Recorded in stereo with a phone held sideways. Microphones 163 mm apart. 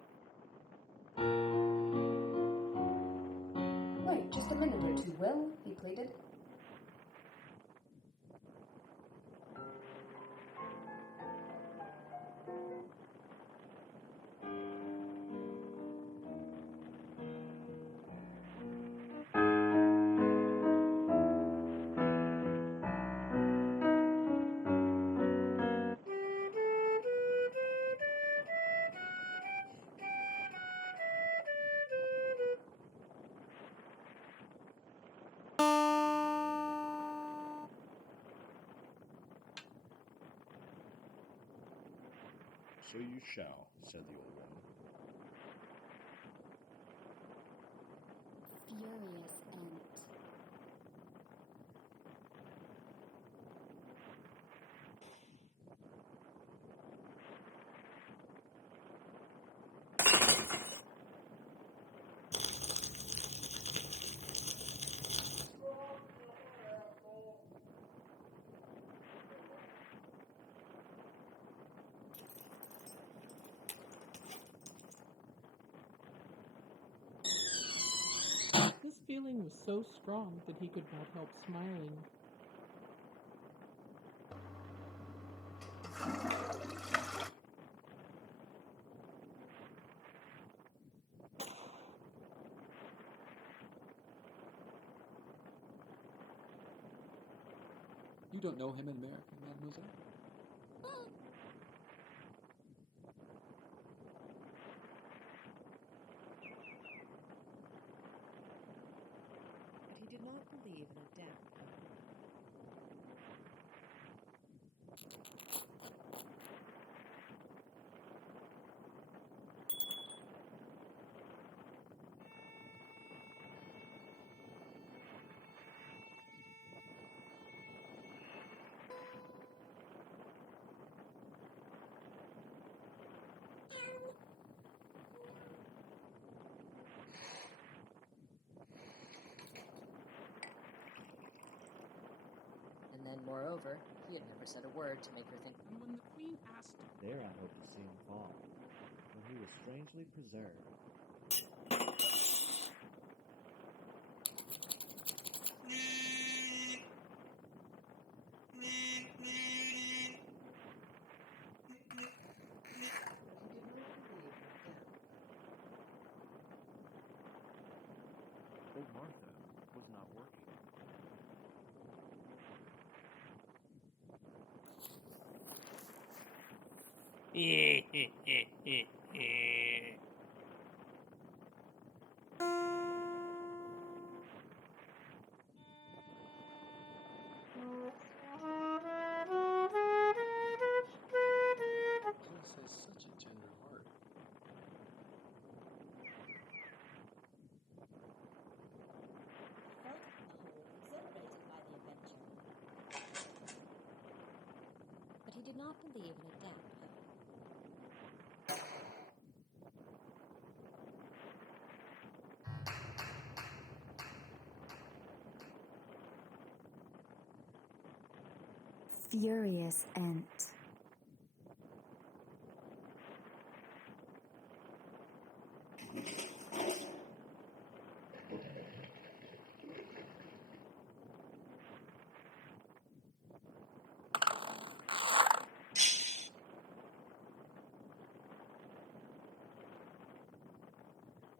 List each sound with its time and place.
1.2 s a piano: 35° left (ahead or behind), 1.8 m
4.0 s a woman speaking: 25° left (ahead or behind), 5.5 m
9.5 s a piano: 15° left (ahead or behind), 5.5 m
14.4 s a piano: 45° left (ahead or behind), 1.3 m
19.3 s a piano: 10° left (ahead or behind), 0.7 m
26.1 s a flute: 60° right (ahead or behind), 0.9 m
35.6 s a guitar: centre (ahead or behind), 0.6 m
39.6 s a snare drum: 5° right (ahead or behind), 0.9 m
42.8 s a man speaking: 60° left (ahead or behind), 1.2 m
48.5 s a woman speaking: 25° right (ahead or behind), 1.3 m
55.0 s a gunshot: 45° left (ahead or behind), 2.5 m
60.0 s breaking glass: 15° right (ahead or behind), 0.6 m
62.3 s crumpling: 45° left (ahead or behind), 2.5 m
65.6 s a shout: 30° right (ahead or behind), 9 m
72.1 s a zipper: 45° left (ahead or behind), 3 m
77.2 s a door slam: 35° left (ahead or behind), 1.1 m
78.8 s a woman speaking: 40° right (ahead or behind), 0.8 m
84.3 s a toilet flushing: centre (ahead or behind), 1.3 m
86.3 s a clap: 45° right (ahead or behind), 5.5 m
91.4 s a gunshot: 40° right (ahead or behind), 1.2 m
98.3 s a man speaking: 35° right (ahead or behind), 1.2 m
100.8 s a squeak: 30° left (ahead or behind), 0.6 m
106.4 s a bird: 45° left (ahead or behind), 2 m
109.9 s a woman speaking: 50° right (ahead or behind), 1.0 m
115.0 s tearing paper: 35° left (ahead or behind), 0.7 m
119.7 s a bicycle bell: 35° left (ahead or behind), 3 m
122.2 s a violin: 75° right (ahead or behind), 9 m
128.9 s a guitar: 25° left (ahead or behind), 2.0 m
133.7 s a cat meowing: 30° left (ahead or behind), 2.5 m
137.1 s a rattle: 70° right (ahead or behind), 5 m
140.4 s a clink: 50° left (ahead or behind), 0.8 m
142.9 s a man speaking: 25° left (ahead or behind), 1.3 m
145.7 s a woman speaking: centre (ahead or behind), 1.4 m
147.0 s a man speaking: 50° right (ahead or behind), 0.9 m
151.3 s a clunk: 40° left (ahead or behind), 0.8 m
154.2 s scissors: 35° left (ahead or behind), 1.2 m
155.6 s a car horn: 15° right (ahead or behind), 6.5 m
161.9 s a zipper: 80° left, 4 m
163.3 s a woman speaking: 75° right (ahead or behind), 3.5 m
168.8 s a man speaking: 10° left (ahead or behind), 0.9 m
174.7 s footsteps: 40° left (ahead or behind), 1.0 m; by 177.2 s 15° right (ahead or behind), 3 m
177.3 s laughter: 55° left (ahead or behind), 0.6 m
182.4 s a guitar: 15° left (ahead or behind), 2.5 m
185.6 s a violin: 35° left (ahead or behind), 4.5 m
187.6 s a flute: 5° right (ahead or behind), 0.8 m
192.2 s a man speaking: 35° left (ahead or behind), 1.7 m
196.0 s a bird: 20° left (ahead or behind), 0.7 m
199.7 s a woman speaking: 35° right (ahead or behind), 4 m
202.7 s tearing paper: 5° left (ahead or behind), 4.5 m
205.3 s a woman speaking: 30° left (ahead or behind), 1.3 m
208.5 s a gunshot: 75° right (ahead or behind), 5 m
212.4 s a clap: 20° right (ahead or behind), 5.5 m
218.9 s a woman speaking: 15° left (ahead or behind), 0.5 m
225.8 s a splash: 45° left (ahead or behind), 2.0 m
228.1 s a splash: 65° right (ahead or behind), 3 m
234.1 s a zipper: 30° right (ahead or behind), 0.8 m
235.8 s breaking glass: 45° right (ahead or behind), 0.9 m